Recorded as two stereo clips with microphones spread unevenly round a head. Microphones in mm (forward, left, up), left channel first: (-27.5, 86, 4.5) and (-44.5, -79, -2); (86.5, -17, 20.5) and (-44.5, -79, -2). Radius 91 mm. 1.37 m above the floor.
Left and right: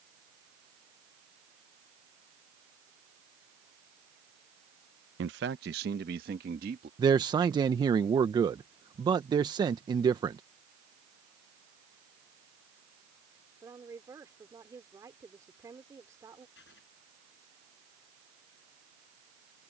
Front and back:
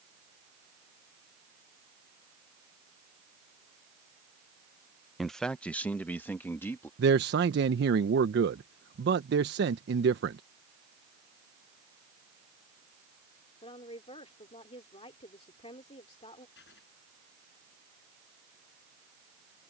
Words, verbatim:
In fact, he seemed to be thinking deeply. Their sight and hearing were good, but their scent indifferent. But on the reverse, was not his right to the supremacy of Scotland?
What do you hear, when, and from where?
5.2 s a man speaking: 65° right; by 6.9 s 50° right
7.0 s a man speaking: 165° right
13.6 s a woman speaking: 20° right
16.6 s writing: 50° left